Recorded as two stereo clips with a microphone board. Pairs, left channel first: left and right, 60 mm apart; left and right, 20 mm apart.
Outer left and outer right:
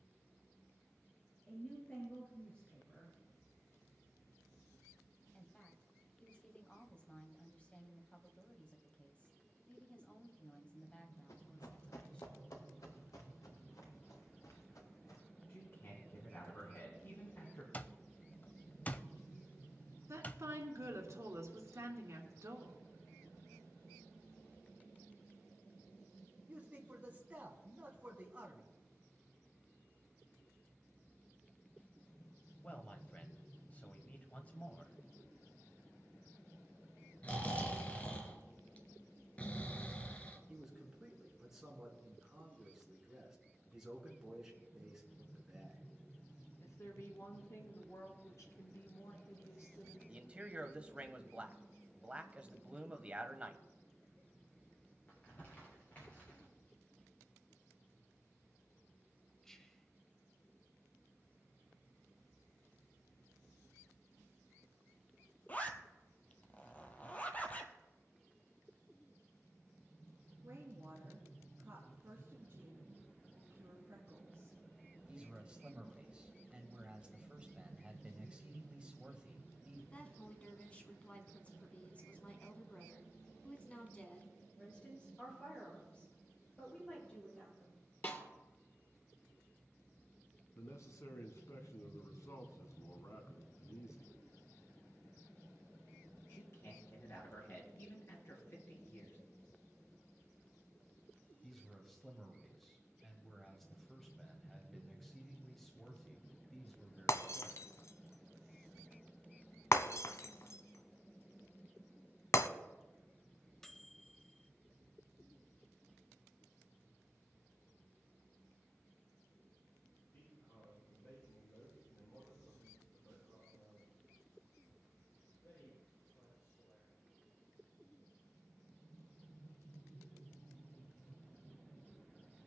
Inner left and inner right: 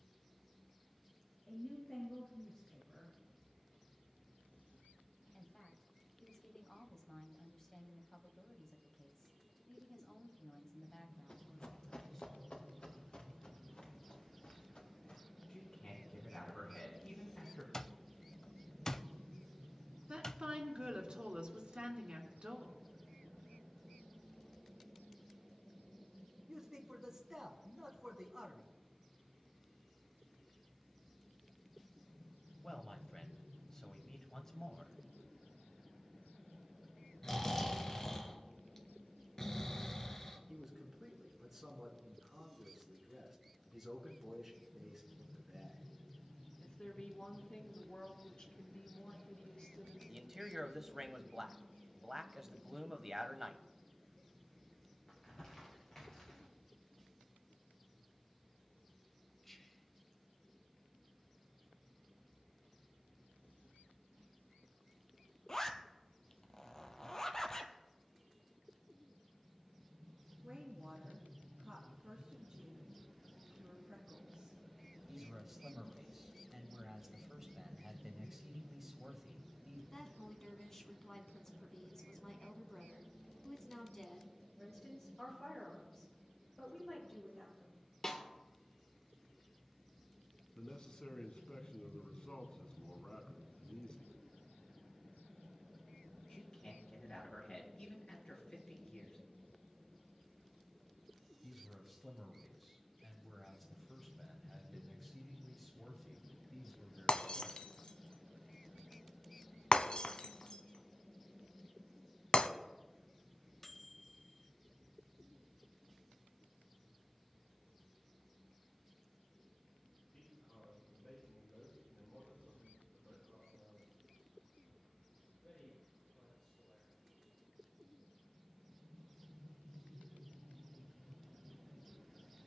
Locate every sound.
1.5 s a woman speaking: 25° left (ahead or behind), 3.5 m
5.3 s a woman speaking: 20° left (ahead or behind), 1.8 m
11.3 s running footsteps: 70° left (ahead or behind), 2 m
15.5 s a man speaking: 45° left (ahead or behind), 3 m
17.7 s an alarm clock: 30° left (ahead or behind), 0.5 m
20.1 s a woman speaking: 60° right (ahead or behind), 3 m
26.5 s a man speaking: 25° right (ahead or behind), 2 m
32.6 s a man speaking: 30° left (ahead or behind), 1.3 m
37.2 s snoring: 25° left (ahead or behind), 1.6 m
40.5 s a man speaking: 10° right (ahead or behind), 3.5 m
46.6 s a woman speaking: 60° left (ahead or behind), 4 m
50.1 s a man speaking: 20° right (ahead or behind), 1.1 m
55.1 s crumpling: 30° left (ahead or behind), 6.5 m
59.4 s whispering: 10° left (ahead or behind), 0.9 m
65.5 s a zipper: 25° left (ahead or behind), 1.1 m
70.4 s a woman speaking: 45° right (ahead or behind), 3 m
75.1 s a man speaking: 20° right (ahead or behind), 1.6 m
79.9 s a woman speaking: 20° left (ahead or behind), 1.9 m
84.6 s a woman speaking: 20° left (ahead or behind), 7 m
88.0 s a snare drum: 40° left (ahead or behind), 2.5 m
90.5 s a man speaking: 60° left (ahead or behind), 2 m
96.3 s a man speaking: 45° left (ahead or behind), 5 m
101.4 s a man speaking: 5° left (ahead or behind), 1.5 m
107.1 s breaking glass: 60° left (ahead or behind), 0.8 m
113.6 s a microwave: 5° left (ahead or behind), 0.7 m
120.1 s a man speaking: 40° left (ahead or behind), 6 m
125.4 s a man speaking: 50° left (ahead or behind), 6.5 m